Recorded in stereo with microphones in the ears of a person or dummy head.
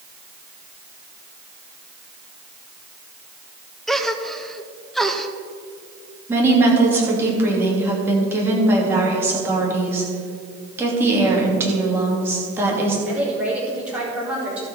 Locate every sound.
3.9 s a gasp: 5° left (ahead or behind), 0.6 m
6.3 s a woman speaking: 10° right (ahead or behind), 2.5 m
13.1 s a woman speaking: 5° right (ahead or behind), 4 m